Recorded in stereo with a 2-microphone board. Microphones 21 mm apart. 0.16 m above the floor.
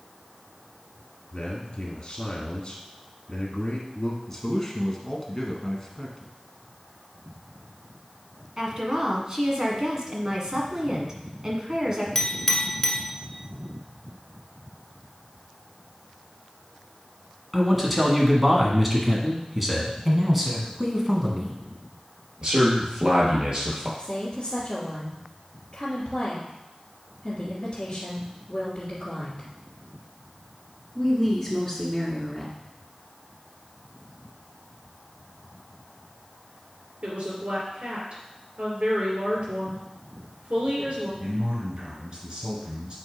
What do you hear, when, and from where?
1.3 s a man speaking: 30° left (ahead or behind), 1.2 m
4.3 s a man speaking: 15° left (ahead or behind), 1.3 m
8.6 s a woman speaking: 30° right (ahead or behind), 1.3 m
12.2 s a clink: 15° left (ahead or behind), 1.4 m
17.5 s a man speaking: 10° right (ahead or behind), 1.5 m
20.1 s a man speaking: 5° right (ahead or behind), 1.5 m
22.4 s a man speaking: 40° right (ahead or behind), 3 m
24.0 s a woman speaking: 35° left (ahead or behind), 2.5 m
30.9 s a woman speaking: 5° right (ahead or behind), 1.7 m
37.0 s a woman speaking: 55° right (ahead or behind), 2 m
41.2 s a man speaking: 40° right (ahead or behind), 2.5 m